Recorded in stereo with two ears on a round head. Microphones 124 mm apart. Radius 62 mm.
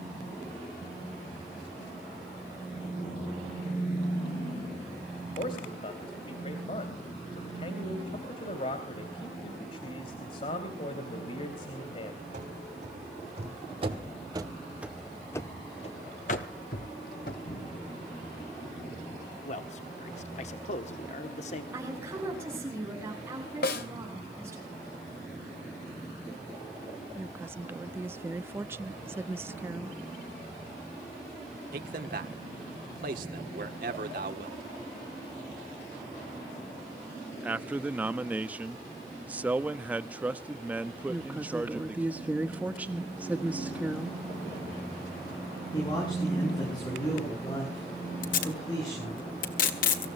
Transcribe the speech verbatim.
Horse the fun can be great fun. Kangaroo, come over to the rock where they keep the trees and saw before them the weird scene there. Well, I suppose we are the same. I have come up to see you about Alfred and Ron, Mister Your cousin Dorothy is very fortunate, said Missus Carroll. Take them back. Place them wherever thou wilt. After the nomination, Selwyn had trusted men put Your in charge Dorothy of the... Your cousin Dorothy is very fortunate, said Missus Carroll. He watched the infants renewal of life, completion,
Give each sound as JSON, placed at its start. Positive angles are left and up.
{"t": 5.4, "sound": "a man speaking", "side_deg": 50, "distance_m": 3.0}
{"t": 12.3, "sound": "running footsteps", "side_deg": -55, "distance_m": 3.0}
{"t": 17.4, "sound": "an explosion", "side_deg": 55, "distance_m": 3.5}
{"t": 19.4, "sound": "a man speaking", "side_deg": 55, "distance_m": 1.4}
{"t": 21.7, "sound": "a woman speaking", "side_deg": -20, "distance_m": 8.0}
{"t": 23.6, "sound": "a snare drum", "side_deg": 75, "distance_m": 2.5}
{"t": 27.1, "sound": "a woman speaking", "side_deg": -15, "distance_m": 0.5}
{"t": 31.7, "sound": "a man speaking", "side_deg": -70, "distance_m": 1.7}
{"t": 37.4, "sound": "a man speaking", "side_deg": -10, "distance_m": 0.5}
{"t": 41.1, "sound": "a woman speaking", "side_deg": -10, "distance_m": 1.4}
{"t": 45.7, "sound": "a man speaking", "side_deg": 30, "distance_m": 8.5}
{"t": 48.2, "sound": "tape being pulled", "side_deg": 70, "distance_m": 1.9}